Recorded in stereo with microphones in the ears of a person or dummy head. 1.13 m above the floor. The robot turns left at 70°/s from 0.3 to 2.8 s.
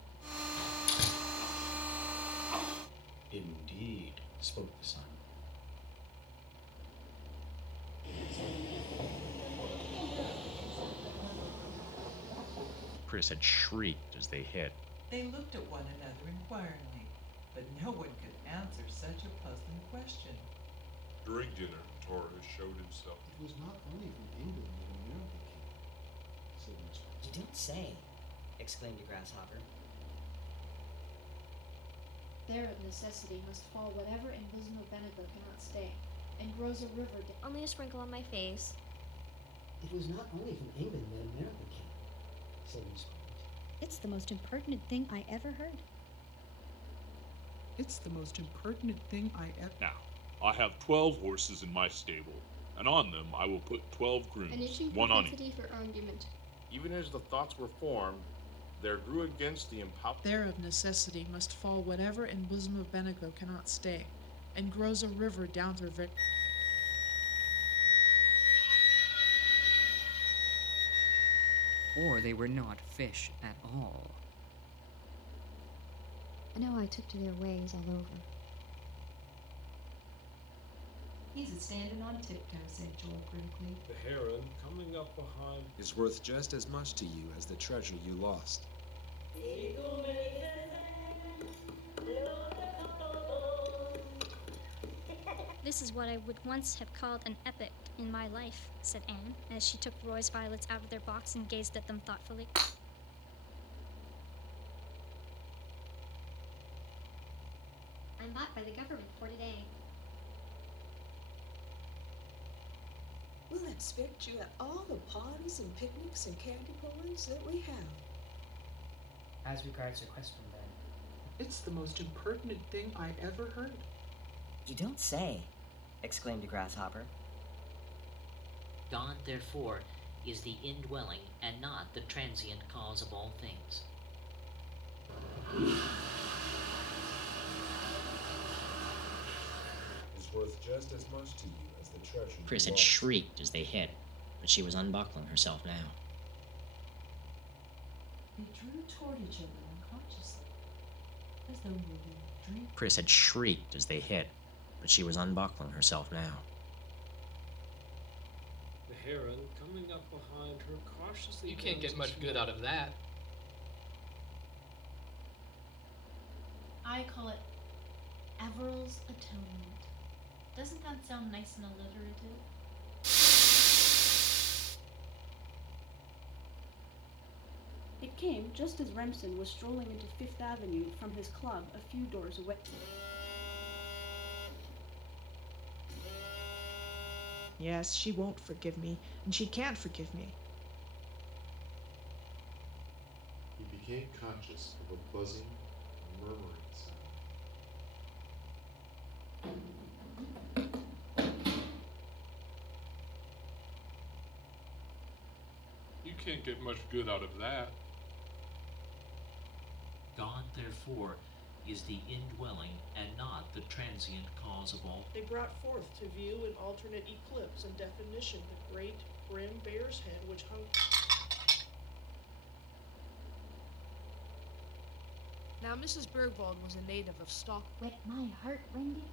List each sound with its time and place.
0.6 s a door slam: 30° left (ahead or behind), 10 m; by 1.2 s 75° left (ahead or behind), 10 m
3.3 s a man speaking: 40° left (ahead or behind), 4.5 m
8.0 s footsteps: 40° left (ahead or behind), 1.7 m; by 13.0 s 20° right (ahead or behind), 3.5 m
13.1 s a man speaking: 15° left (ahead or behind), 0.7 m
15.1 s a woman speaking: 10° right (ahead or behind), 7.5 m
21.2 s a man speaking: 75° left (ahead or behind), 4 m
23.2 s a man speaking: 5° right (ahead or behind), 9 m
27.2 s a man speaking: 40° left (ahead or behind), 4.5 m
32.5 s a woman speaking: 75° left (ahead or behind), 2.5 m
37.4 s a woman speaking: 10° left (ahead or behind), 1.1 m
39.8 s a man speaking: 40° left (ahead or behind), 3.5 m
43.8 s a woman speaking: 30° left (ahead or behind), 0.9 m
47.8 s a woman speaking: 60° left (ahead or behind), 1.7 m
49.8 s a man speaking: 35° right (ahead or behind), 0.8 m
54.5 s a woman speaking: 60° right (ahead or behind), 1.9 m
56.7 s a man speaking: 30° left (ahead or behind), 1.5 m
60.2 s a woman speaking: 60° left (ahead or behind), 1.1 m
66.2 s a flute: 35° left (ahead or behind), 2 m
72.0 s a man speaking: 55° right (ahead or behind), 0.6 m
76.5 s a woman speaking: 70° left (ahead or behind), 0.6 m
81.3 s a woman speaking: 15° right (ahead or behind), 10 m
83.9 s a man speaking: 70° left (ahead or behind), 4 m
85.8 s a man speaking: 85° left, 1.1 m
89.3 s laughter: 40° left (ahead or behind), 2.5 m
95.6 s a woman speaking: 45° left (ahead or behind), 0.6 m
102.5 s breaking glass: 25° right (ahead or behind), 8 m
108.2 s a woman speaking: 65° left (ahead or behind), 2 m
113.5 s a woman speaking: 85° left, 3.5 m
119.4 s a man speaking: 15° left (ahead or behind), 6.5 m
121.4 s a woman speaking: 10° right (ahead or behind), 3 m
124.7 s a man speaking: 10° left (ahead or behind), 1.5 m
128.9 s a man speaking: 5° right (ahead or behind), 3 m
135.1 s a toilet flushing: 45° right (ahead or behind), 4.5 m
140.1 s a man speaking: 55° left (ahead or behind), 6 m
142.5 s a man speaking: 35° right (ahead or behind), 1.2 m
148.4 s a woman speaking: 10° right (ahead or behind), 7.5 m
152.8 s a man speaking: 15° left (ahead or behind), 0.9 m
158.9 s a man speaking: 55° right (ahead or behind), 2.5 m
161.5 s a man speaking: centre (ahead or behind), 3 m
166.8 s a woman speaking: 5° right (ahead or behind), 8 m
173.0 s frying: 65° right (ahead or behind), 1.2 m
178.0 s a woman speaking: 45° left (ahead or behind), 2 m
182.6 s a phone buzzing: 40° left (ahead or behind), 6.5 m
187.6 s a woman speaking: 5° right (ahead or behind), 0.8 m
193.6 s a man speaking: 40° right (ahead or behind), 3 m
199.4 s running footsteps: 10° right (ahead or behind), 4.5 m; by 201.8 s 30° right (ahead or behind), 4.5 m
206.0 s a man speaking: 10° left (ahead or behind), 2.5 m
210.2 s a man speaking: 70° left (ahead or behind), 6.5 m
215.1 s a woman speaking: 40° left (ahead or behind), 3.5 m
220.7 s dishes clattering: 20° right (ahead or behind), 1.5 m
225.6 s a woman speaking: 75° left (ahead or behind), 1.0 m
227.8 s a woman speaking: 20° right (ahead or behind), 1.8 m